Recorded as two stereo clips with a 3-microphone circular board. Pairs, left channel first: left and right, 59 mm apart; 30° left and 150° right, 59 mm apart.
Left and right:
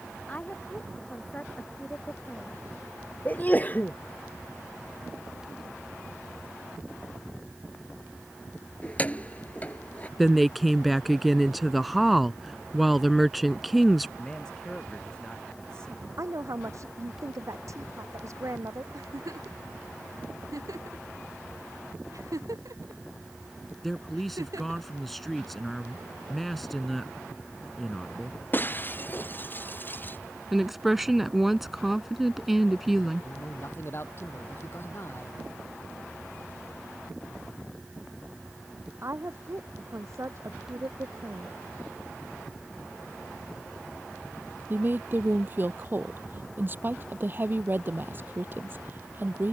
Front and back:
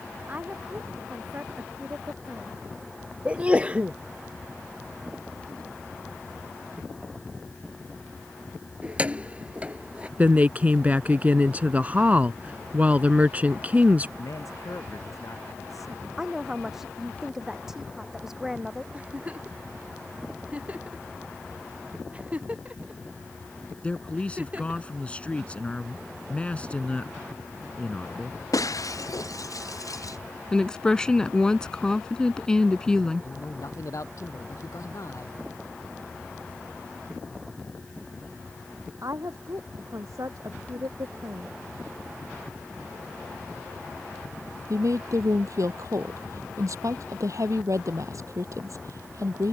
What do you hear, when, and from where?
0.3 s a woman speaking: 150° left
3.2 s a sneeze: 145° left
8.8 s keys jangling: 150° left
10.2 s a woman speaking: straight behind
14.2 s a man speaking: 15° left
16.2 s a woman speaking: 70° right
18.9 s a giggle: 85° right
23.8 s a man speaking: 5° left
28.5 s breaking glass: 35° left
30.5 s a woman speaking: 15° right
33.2 s a man speaking: 50° left
39.0 s a woman speaking: 125° right
44.7 s a woman speaking: 140° right